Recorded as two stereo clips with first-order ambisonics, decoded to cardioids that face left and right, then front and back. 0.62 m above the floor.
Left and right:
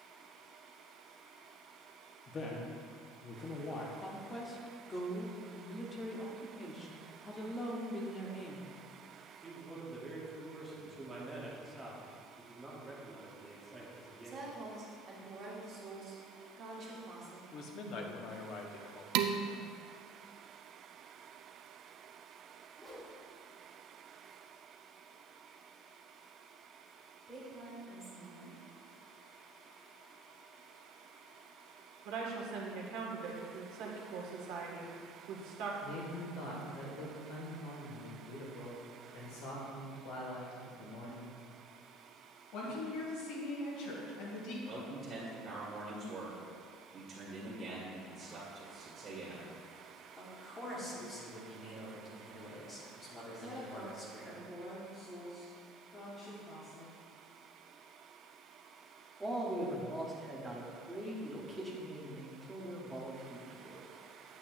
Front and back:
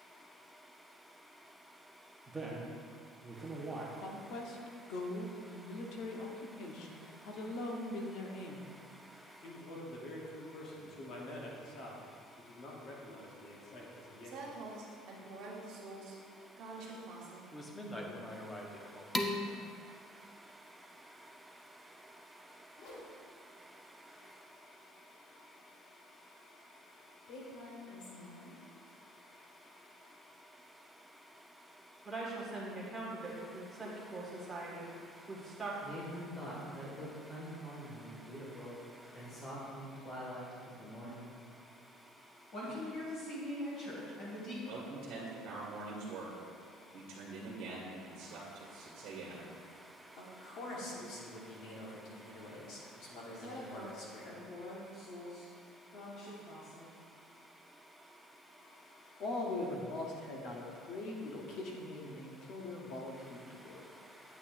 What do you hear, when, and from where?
2.3 s a man speaking: 105° left, 0.9 m
4.0 s a woman speaking: 20° left, 1.0 m
9.4 s a man speaking: 15° right, 1.3 m
14.2 s a woman speaking: 135° right, 1.5 m
17.5 s a man speaking: 75° left, 0.8 m
19.1 s dishes clattering: 80° right, 0.5 m
22.8 s a whoosh: 5° left, 1.6 m
27.3 s a woman speaking: 5° left, 1.9 m
32.0 s a woman speaking: 95° right, 1.7 m
35.8 s a man speaking: 65° left, 2.5 m
42.5 s a woman speaking: 55° left, 2.5 m
44.6 s a man speaking: 145° right, 1.9 m
50.2 s a man speaking: 20° left, 1.7 m
53.3 s a woman speaking: 30° left, 1.3 m
59.2 s a man speaking: 10° right, 1.2 m